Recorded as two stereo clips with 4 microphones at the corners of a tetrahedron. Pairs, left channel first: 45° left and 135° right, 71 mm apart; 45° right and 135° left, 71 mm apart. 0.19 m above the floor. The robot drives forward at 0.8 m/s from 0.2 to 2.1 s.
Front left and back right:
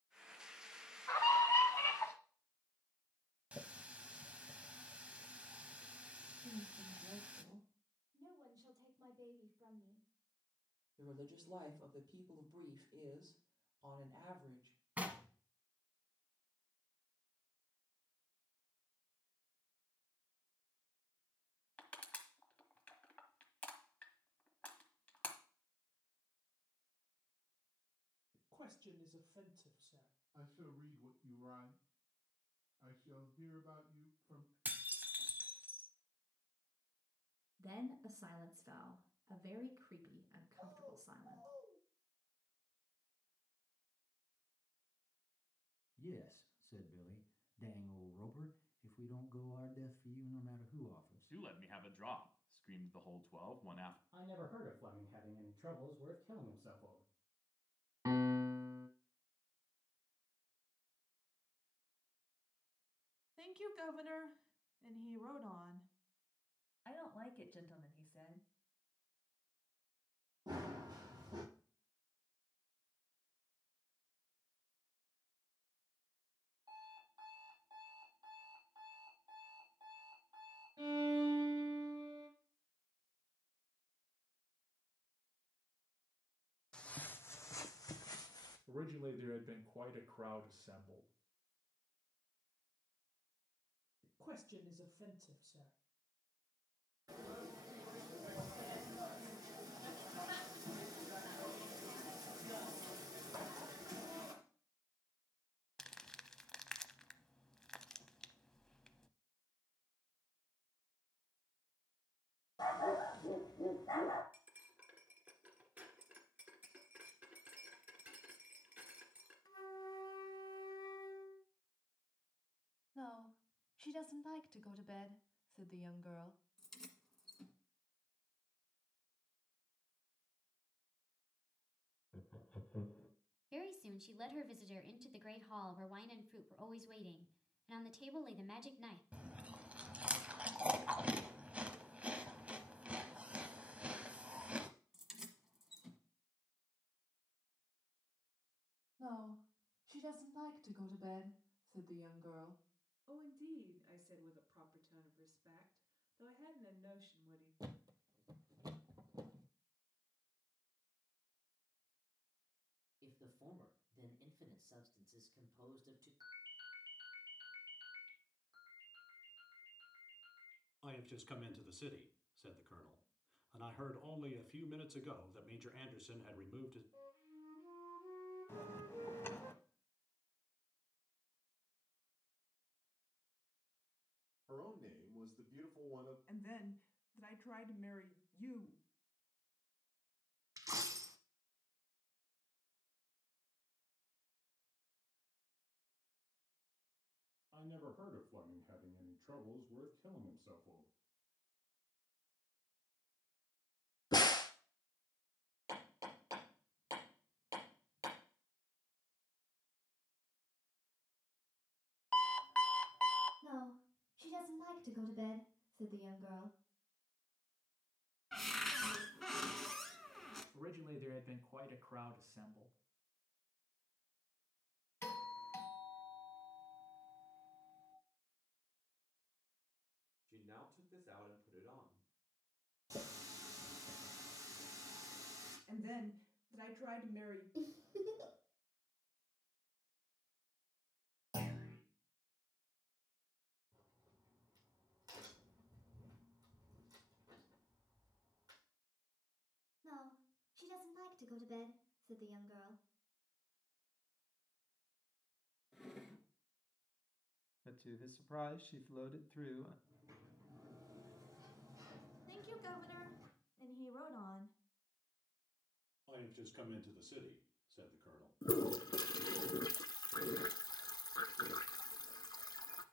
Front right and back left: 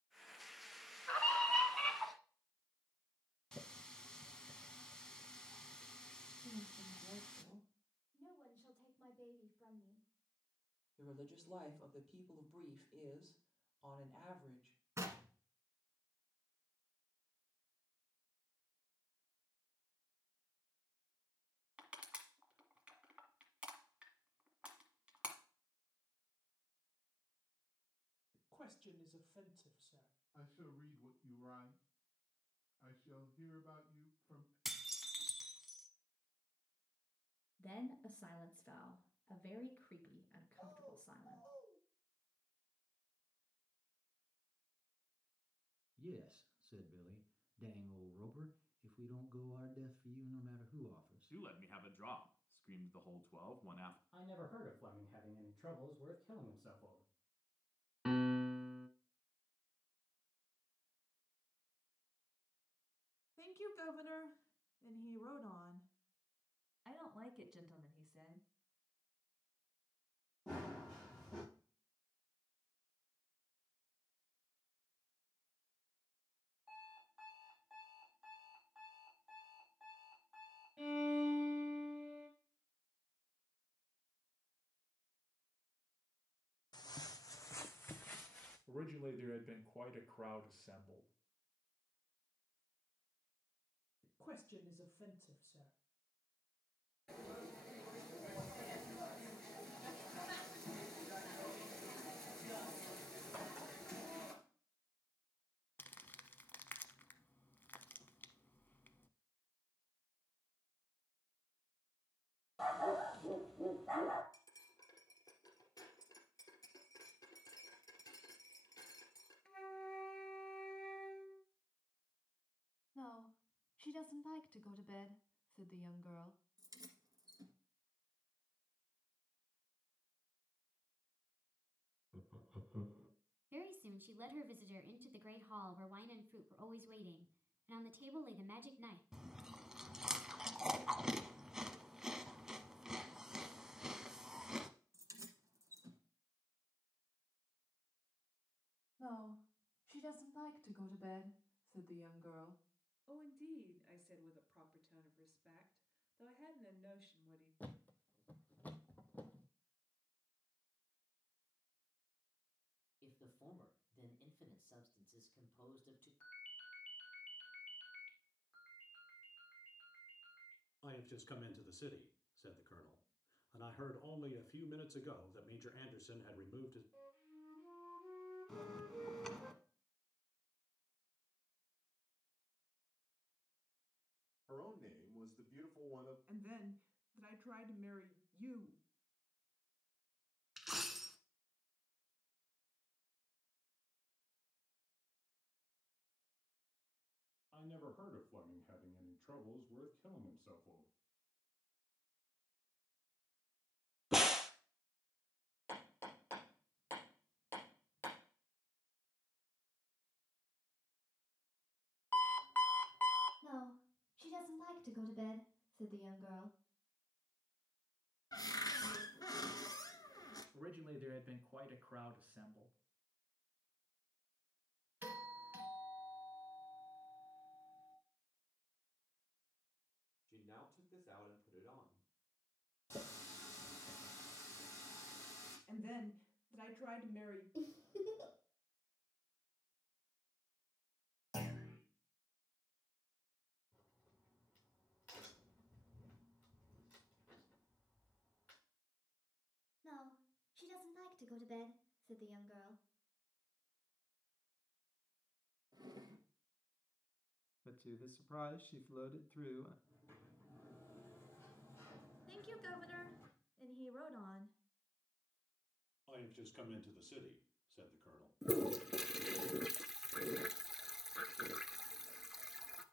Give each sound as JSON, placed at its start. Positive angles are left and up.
{"t": 1.1, "sound": "a scream", "azimuth_deg": 20, "distance_m": 2.0}
{"t": 3.5, "sound": "a running tap", "azimuth_deg": -100, "distance_m": 0.9}
{"t": 6.4, "sound": "a woman speaking", "azimuth_deg": -120, "distance_m": 5.0}
{"t": 8.1, "sound": "a woman speaking", "azimuth_deg": -110, "distance_m": 6.0}
{"t": 11.0, "sound": "a woman speaking", "azimuth_deg": -130, "distance_m": 5.5}
{"t": 15.0, "sound": "knocking", "azimuth_deg": 165, "distance_m": 1.5}
{"t": 21.8, "sound": "crushing", "azimuth_deg": 85, "distance_m": 1.5}
{"t": 28.3, "sound": "a woman speaking", "azimuth_deg": -135, "distance_m": 5.0}
{"t": 30.3, "sound": "a man speaking", "azimuth_deg": -115, "distance_m": 6.0}
{"t": 34.6, "sound": "dishes clattering", "azimuth_deg": -140, "distance_m": 0.7}
{"t": 37.6, "sound": "a woman speaking", "azimuth_deg": -110, "distance_m": 3.0}
{"t": 40.6, "sound": "a bird", "azimuth_deg": -130, "distance_m": 6.0}
{"t": 46.0, "sound": "a man speaking", "azimuth_deg": 70, "distance_m": 1.6}
{"t": 51.3, "sound": "a man speaking", "azimuth_deg": -15, "distance_m": 1.3}
{"t": 54.1, "sound": "a man speaking", "azimuth_deg": -135, "distance_m": 5.5}
{"t": 58.0, "sound": "a piano", "azimuth_deg": -145, "distance_m": 0.8}
{"t": 63.4, "sound": "a woman speaking", "azimuth_deg": -60, "distance_m": 1.6}
{"t": 66.8, "sound": "a woman speaking", "azimuth_deg": 65, "distance_m": 1.4}
{"t": 70.5, "sound": "running footsteps", "azimuth_deg": -125, "distance_m": 4.5}
{"t": 76.7, "sound": "an alarm clock", "azimuth_deg": -135, "distance_m": 5.0}
{"t": 80.8, "sound": "a violin", "azimuth_deg": -140, "distance_m": 4.5}
{"t": 86.7, "sound": "footsteps", "azimuth_deg": -35, "distance_m": 0.7}
{"t": 88.7, "sound": "a man speaking", "azimuth_deg": -130, "distance_m": 2.5}
{"t": 94.0, "sound": "a woman speaking", "azimuth_deg": -100, "distance_m": 5.5}
{"t": 97.1, "sound": "frying", "azimuth_deg": -125, "distance_m": 3.0}
{"t": 103.3, "sound": "a crack", "azimuth_deg": -115, "distance_m": 7.0}
{"t": 105.8, "sound": "crumpling", "azimuth_deg": -30, "distance_m": 0.6}
{"t": 112.6, "sound": "a dog barking", "azimuth_deg": 45, "distance_m": 1.4}
{"t": 114.3, "sound": "cutlery clinking", "azimuth_deg": -75, "distance_m": 2.0}
{"t": 119.5, "sound": "a flute", "azimuth_deg": 35, "distance_m": 0.7}
{"t": 123.0, "sound": "a woman speaking", "azimuth_deg": -20, "distance_m": 1.0}
{"t": 126.6, "sound": "keys jangling", "azimuth_deg": 125, "distance_m": 1.5}
{"t": 132.1, "sound": "laughter", "azimuth_deg": 80, "distance_m": 1.1}
{"t": 133.5, "sound": "a woman speaking", "azimuth_deg": 150, "distance_m": 1.3}
{"t": 139.1, "sound": "chewing", "azimuth_deg": -160, "distance_m": 0.9}
{"t": 144.9, "sound": "keys jangling", "azimuth_deg": 140, "distance_m": 1.4}
{"t": 149.0, "sound": "a woman speaking", "azimuth_deg": -110, "distance_m": 7.5}
{"t": 153.1, "sound": "a woman speaking", "azimuth_deg": -135, "distance_m": 3.0}
{"t": 157.6, "sound": "a thud", "azimuth_deg": -110, "distance_m": 1.0}
{"t": 163.0, "sound": "a man speaking", "azimuth_deg": -110, "distance_m": 4.5}
{"t": 166.2, "sound": "a ringtone", "azimuth_deg": -115, "distance_m": 2.5}
{"t": 168.5, "sound": "a ringtone", "azimuth_deg": -130, "distance_m": 4.0}
{"t": 170.8, "sound": "a man speaking", "azimuth_deg": -50, "distance_m": 1.9}
{"t": 176.9, "sound": "a flute", "azimuth_deg": -130, "distance_m": 4.5}
{"t": 178.5, "sound": "a bell", "azimuth_deg": 35, "distance_m": 1.3}
{"t": 184.5, "sound": "a man speaking", "azimuth_deg": -125, "distance_m": 6.5}
{"t": 186.3, "sound": "a woman speaking", "azimuth_deg": 85, "distance_m": 1.3}
{"t": 190.6, "sound": "a dropped coin", "azimuth_deg": -140, "distance_m": 0.7}
{"t": 197.5, "sound": "a man speaking", "azimuth_deg": -120, "distance_m": 5.5}
{"t": 204.1, "sound": "a crack", "azimuth_deg": 50, "distance_m": 1.0}
{"t": 205.7, "sound": "hammering", "azimuth_deg": -100, "distance_m": 6.0}
{"t": 212.1, "sound": "an alarm clock", "azimuth_deg": -20, "distance_m": 0.7}
{"t": 213.4, "sound": "a woman speaking", "azimuth_deg": -115, "distance_m": 4.0}
{"t": 218.3, "sound": "a cupboard door", "azimuth_deg": -45, "distance_m": 1.1}
{"t": 220.5, "sound": "a man speaking", "azimuth_deg": -160, "distance_m": 2.5}
{"t": 225.0, "sound": "a doorbell", "azimuth_deg": 85, "distance_m": 2.0}
{"t": 230.3, "sound": "a man speaking", "azimuth_deg": -105, "distance_m": 4.0}
{"t": 232.9, "sound": "a running tap", "azimuth_deg": -105, "distance_m": 3.5}
{"t": 235.7, "sound": "a woman speaking", "azimuth_deg": -110, "distance_m": 4.0}
{"t": 237.5, "sound": "a giggle", "azimuth_deg": -100, "distance_m": 4.5}
{"t": 241.3, "sound": "a clunk", "azimuth_deg": -130, "distance_m": 6.5}
{"t": 243.7, "sound": "a crack", "azimuth_deg": -110, "distance_m": 6.5}
{"t": 249.8, "sound": "a woman speaking", "azimuth_deg": -130, "distance_m": 3.0}
{"t": 255.7, "sound": "a drawer", "azimuth_deg": 135, "distance_m": 1.4}
{"t": 257.6, "sound": "a man speaking", "azimuth_deg": -5, "distance_m": 1.3}
{"t": 259.8, "sound": "a sliding door", "azimuth_deg": -105, "distance_m": 5.0}
{"t": 262.3, "sound": "a woman speaking", "azimuth_deg": 35, "distance_m": 1.7}
{"t": 266.1, "sound": "a man speaking", "azimuth_deg": -130, "distance_m": 4.0}
{"t": 268.4, "sound": "a toilet flushing", "azimuth_deg": 50, "distance_m": 0.6}